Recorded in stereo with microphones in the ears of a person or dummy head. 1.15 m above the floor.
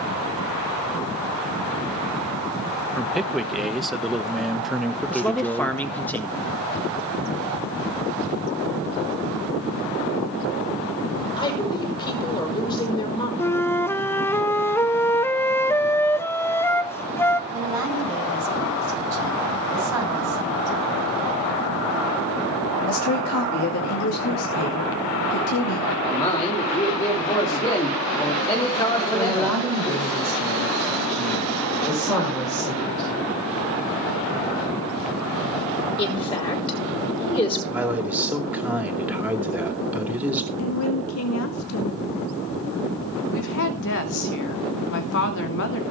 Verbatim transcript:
From Pickwick, eh? said the little man, turning quickly to Joe. Farming continued. I believe people are losing their mind. The landscape has passed. The sun has set. A stray copy of an English newspaper continued. Mind, we'll be enforced again. Any cause for them? The sun has set. In fact, he is... Twilight is so kind, it hides that, but it is... And when King Aston... We've had deaths here. My father and mother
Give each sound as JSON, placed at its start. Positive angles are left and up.
{"t": 3.0, "sound": "a man speaking", "side_deg": -5, "distance_m": 0.8}
{"t": 5.1, "sound": "a man speaking", "side_deg": 10, "distance_m": 1.4}
{"t": 11.4, "sound": "a woman speaking", "side_deg": 25, "distance_m": 4.5}
{"t": 13.4, "sound": "a flute", "side_deg": 10, "distance_m": 0.6}
{"t": 17.5, "sound": "a woman speaking", "side_deg": -20, "distance_m": 6.5}
{"t": 22.9, "sound": "a woman speaking", "side_deg": 75, "distance_m": 2.5}
{"t": 26.1, "sound": "a man speaking", "side_deg": 20, "distance_m": 2.5}
{"t": 29.1, "sound": "a woman speaking", "side_deg": 0, "distance_m": 5.5}
{"t": 36.0, "sound": "a woman speaking", "side_deg": 25, "distance_m": 4.5}
{"t": 37.7, "sound": "a man speaking", "side_deg": -10, "distance_m": 2.5}
{"t": 40.6, "sound": "a woman speaking", "side_deg": 75, "distance_m": 1.6}
{"t": 43.3, "sound": "a woman speaking", "side_deg": 65, "distance_m": 2.0}